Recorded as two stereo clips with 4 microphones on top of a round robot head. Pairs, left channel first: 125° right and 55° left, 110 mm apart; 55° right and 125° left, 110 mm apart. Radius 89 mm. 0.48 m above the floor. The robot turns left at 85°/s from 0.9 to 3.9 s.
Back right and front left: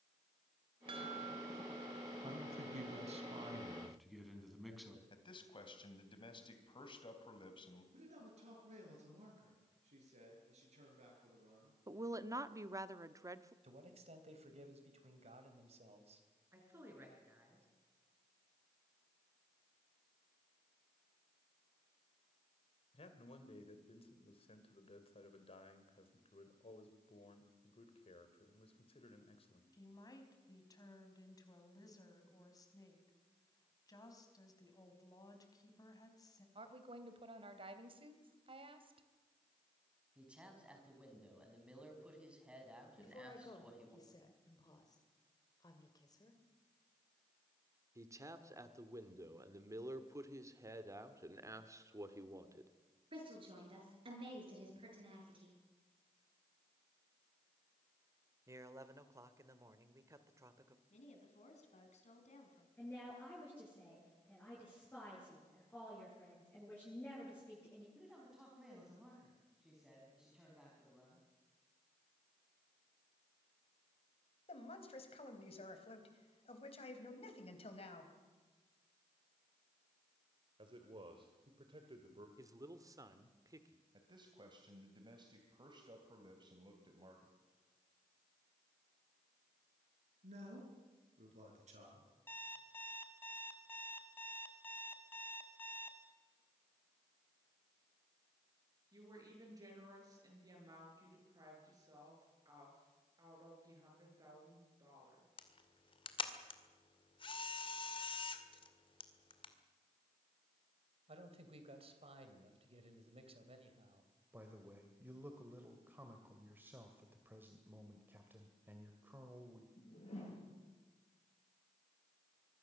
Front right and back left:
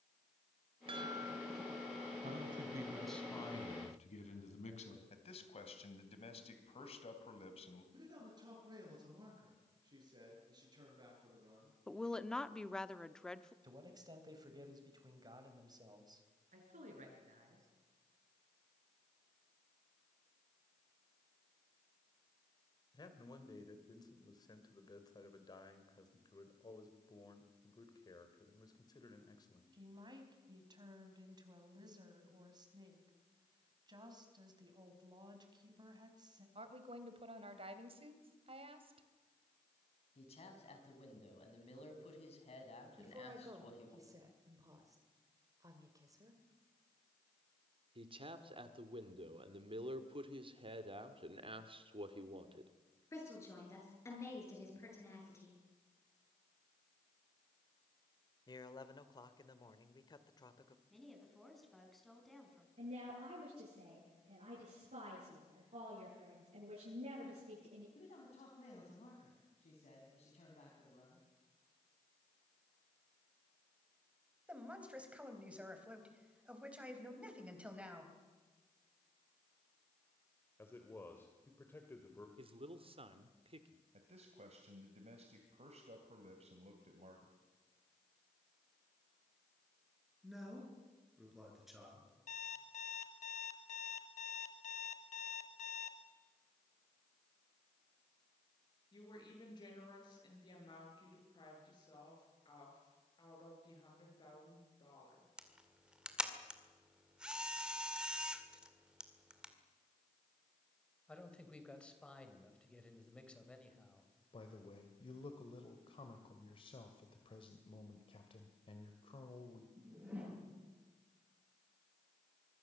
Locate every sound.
0.9 s a chime: 90° left, 3 m; by 2.1 s 15° right, 3 m
2.2 s a man speaking: 105° left, 4 m; by 5.0 s 35° right, 4 m
5.1 s a man speaking: 85° right, 3.5 m
7.9 s a man speaking: 75° left, 9.5 m
11.9 s a woman speaking: 25° left, 1.1 m
13.6 s a man speaking: 75° left, 4 m
16.5 s a man speaking: 125° left, 6.5 m
22.9 s a man speaking: 105° right, 3 m
29.7 s a woman speaking: 175° left, 4 m
36.5 s a woman speaking: 90° left, 2.5 m
40.1 s a man speaking: 25° right, 5.5 m
43.0 s a woman speaking: straight behind, 2.5 m
48.0 s a man speaking: 110° left, 1.7 m
53.1 s a woman speaking: 10° left, 8.5 m
58.5 s a man speaking: 5° right, 1.9 m
60.9 s a woman speaking: 145° right, 5 m
62.8 s a woman speaking: 155° left, 9.5 m
68.0 s a man speaking: 30° right, 5 m
74.5 s a man speaking: 155° right, 4 m
80.6 s a man speaking: 15° left, 2 m
82.4 s a man speaking: 110° left, 1.4 m
83.9 s a man speaking: 105° left, 2.5 m
90.2 s a man speaking: 40° left, 7.5 m
92.3 s an alarm clock: 55° right, 1.9 m
98.9 s a woman speaking: 5° right, 9.5 m
105.4 s a camera shutter: 155° right, 2 m
111.1 s a man speaking: 25° left, 3 m
114.3 s a man speaking: 15° right, 2.5 m
119.8 s a whoosh: 155° right, 8 m